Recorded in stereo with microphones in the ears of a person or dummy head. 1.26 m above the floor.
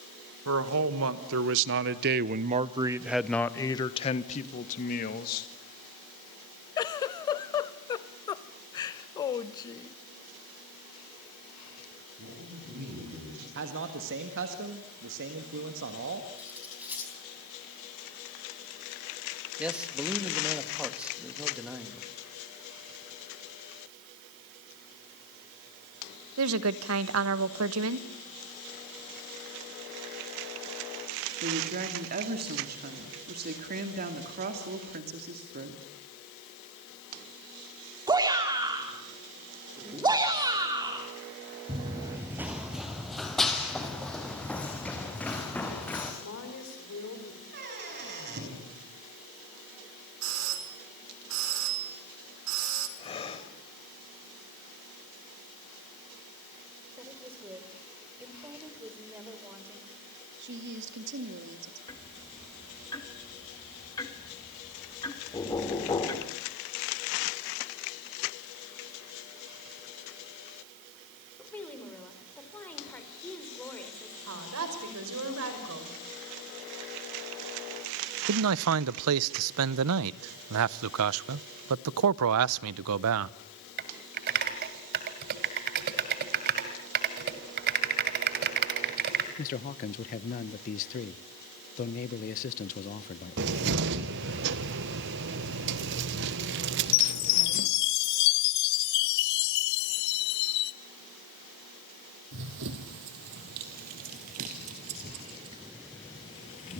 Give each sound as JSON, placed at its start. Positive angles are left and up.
{"t": 0.5, "sound": "a man speaking", "side_deg": -75, "distance_m": 2.0}
{"t": 6.8, "sound": "a giggle", "side_deg": 20, "distance_m": 1.1}
{"t": 12.2, "sound": "a man speaking", "side_deg": -75, "distance_m": 9.5}
{"t": 13.6, "sound": "a man speaking", "side_deg": -60, "distance_m": 1.8}
{"t": 16.4, "sound": "cutlery clinking", "side_deg": -5, "distance_m": 6.0}
{"t": 19.6, "sound": "a man speaking", "side_deg": -5, "distance_m": 2.0}
{"t": 26.4, "sound": "a woman speaking", "side_deg": -65, "distance_m": 1.4}
{"t": 31.4, "sound": "a woman speaking", "side_deg": -45, "distance_m": 2.0}
{"t": 38.1, "sound": "a shout", "side_deg": -15, "distance_m": 2.5}
{"t": 41.7, "sound": "running footsteps", "side_deg": -15, "distance_m": 1.3}
{"t": 46.2, "sound": "a woman speaking", "side_deg": 70, "distance_m": 3.5}
{"t": 47.5, "sound": "a squeak", "side_deg": -50, "distance_m": 5.5}
{"t": 50.2, "sound": "a doorbell", "side_deg": -80, "distance_m": 3.0}
{"t": 53.0, "sound": "breathing", "side_deg": 25, "distance_m": 3.0}
{"t": 57.0, "sound": "a woman speaking", "side_deg": -15, "distance_m": 4.0}
{"t": 60.4, "sound": "a woman speaking", "side_deg": -50, "distance_m": 2.0}
{"t": 61.9, "sound": "ticking", "side_deg": 20, "distance_m": 1.9}
{"t": 65.3, "sound": "knocking", "side_deg": 25, "distance_m": 3.0}
{"t": 71.4, "sound": "a woman speaking", "side_deg": 10, "distance_m": 4.0}
{"t": 74.3, "sound": "a woman speaking", "side_deg": -65, "distance_m": 5.0}
{"t": 78.3, "sound": "a man speaking", "side_deg": -75, "distance_m": 0.6}
{"t": 83.8, "sound": "typing on a keyboard", "side_deg": -55, "distance_m": 2.0}
{"t": 89.4, "sound": "a man speaking", "side_deg": 40, "distance_m": 0.7}
{"t": 93.4, "sound": "a cupboard door", "side_deg": -60, "distance_m": 1.3}
{"t": 96.9, "sound": "a chime", "side_deg": 55, "distance_m": 1.3}
{"t": 102.3, "sound": "running footsteps", "side_deg": -60, "distance_m": 2.5}